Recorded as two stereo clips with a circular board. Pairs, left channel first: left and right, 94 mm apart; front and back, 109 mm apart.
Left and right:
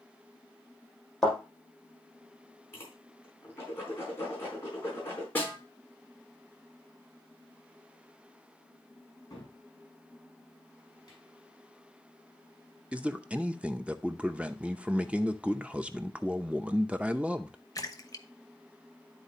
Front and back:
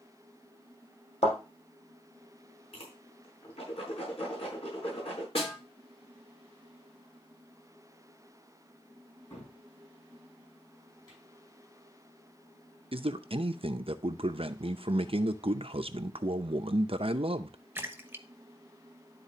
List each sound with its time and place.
1.2 s a thud: 10° left, 4.5 m
2.7 s a whoosh: 25° left, 4 m
5.3 s a snare drum: 20° left, 4 m
9.3 s a cupboard door: 40° left, 5 m
12.9 s a man speaking: 165° right, 0.6 m
17.8 s a splash: 120° left, 0.8 m